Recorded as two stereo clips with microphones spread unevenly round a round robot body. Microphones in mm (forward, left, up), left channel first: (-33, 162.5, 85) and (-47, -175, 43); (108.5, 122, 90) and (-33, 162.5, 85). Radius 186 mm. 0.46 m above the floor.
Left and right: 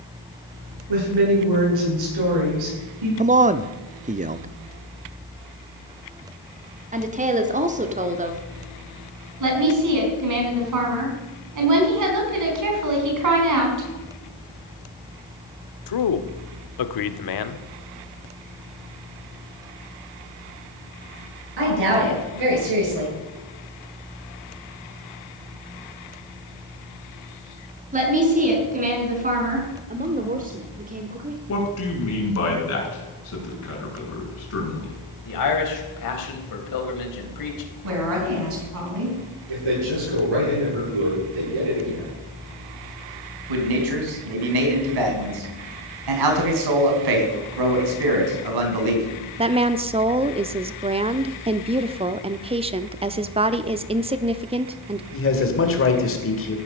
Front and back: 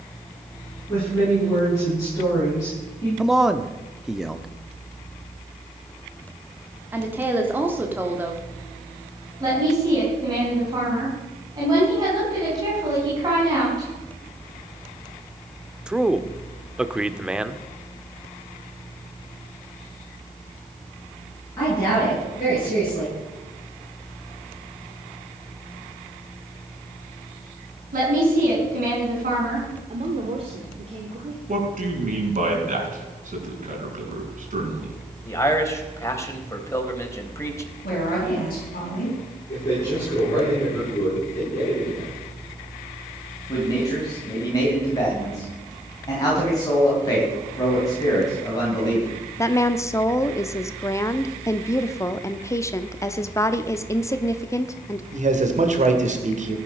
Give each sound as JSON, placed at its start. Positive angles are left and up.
{"t": 0.9, "sound": "a woman speaking", "azimuth_deg": -95, "distance_m": 8.0}
{"t": 3.2, "sound": "a man speaking", "azimuth_deg": -115, "distance_m": 0.8}
{"t": 6.9, "sound": "a woman speaking", "azimuth_deg": -130, "distance_m": 1.5}
{"t": 9.4, "sound": "a woman speaking", "azimuth_deg": -125, "distance_m": 4.5}
{"t": 15.9, "sound": "a man speaking", "azimuth_deg": 80, "distance_m": 1.3}
{"t": 21.6, "sound": "a woman speaking", "azimuth_deg": -95, "distance_m": 9.5}
{"t": 27.9, "sound": "a woman speaking", "azimuth_deg": -160, "distance_m": 5.0}
{"t": 29.9, "sound": "a woman speaking", "azimuth_deg": -150, "distance_m": 1.4}
{"t": 31.5, "sound": "a man speaking", "azimuth_deg": 135, "distance_m": 5.5}
{"t": 35.2, "sound": "a man speaking", "azimuth_deg": 55, "distance_m": 3.5}
{"t": 37.8, "sound": "a woman speaking", "azimuth_deg": -60, "distance_m": 4.5}
{"t": 39.5, "sound": "a man speaking", "azimuth_deg": -90, "distance_m": 10.0}
{"t": 43.5, "sound": "a man speaking", "azimuth_deg": -90, "distance_m": 3.5}
{"t": 49.4, "sound": "a woman speaking", "azimuth_deg": -65, "distance_m": 0.8}
{"t": 55.1, "sound": "a man speaking", "azimuth_deg": 140, "distance_m": 2.5}